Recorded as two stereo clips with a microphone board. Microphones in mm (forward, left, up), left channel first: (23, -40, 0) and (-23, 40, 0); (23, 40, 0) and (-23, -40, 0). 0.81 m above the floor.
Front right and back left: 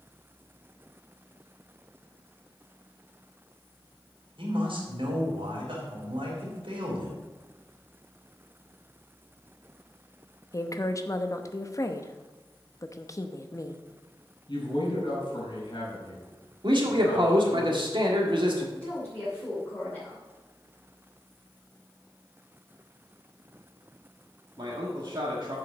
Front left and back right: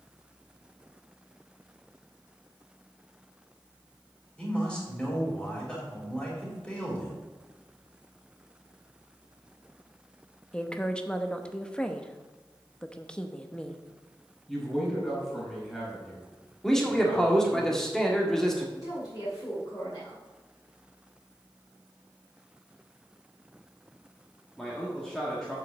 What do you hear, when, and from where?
4.4 s a man speaking: 140° left, 3.5 m
10.5 s a woman speaking: 15° right, 0.7 m
14.5 s a man speaking: 25° right, 4 m
16.6 s a man speaking: 145° left, 1.7 m
18.8 s a woman speaking: 15° left, 3 m
24.6 s a man speaking: 145° left, 1.6 m